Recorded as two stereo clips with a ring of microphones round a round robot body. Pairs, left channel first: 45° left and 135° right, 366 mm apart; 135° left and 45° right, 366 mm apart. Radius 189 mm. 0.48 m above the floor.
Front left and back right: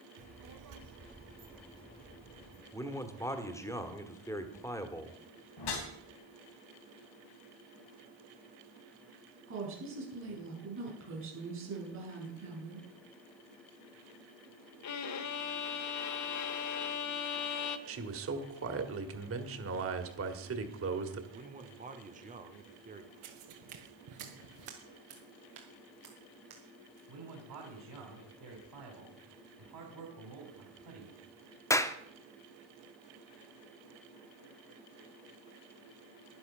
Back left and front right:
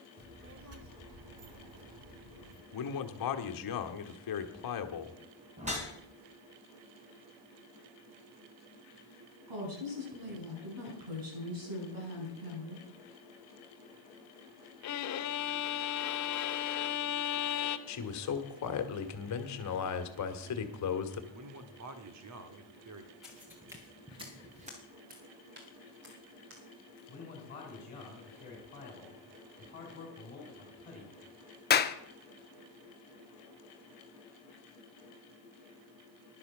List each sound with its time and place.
0.2 s a child speaking: 110° right, 1.7 m; by 2.6 s straight ahead, 1.5 m
2.7 s a man speaking: 125° left, 1.3 m
5.6 s a whoosh: 25° left, 3 m
9.5 s a woman speaking: 80° right, 5.5 m
14.8 s a violin: 90° left, 0.9 m
17.9 s a man speaking: 175° left, 1.6 m
21.3 s a man speaking: 70° right, 1.4 m
23.2 s footsteps: 135° right, 2 m; by 27.0 s 100° right, 3.5 m
27.1 s a man speaking: 160° right, 3 m
31.7 s a clap: 120° left, 0.7 m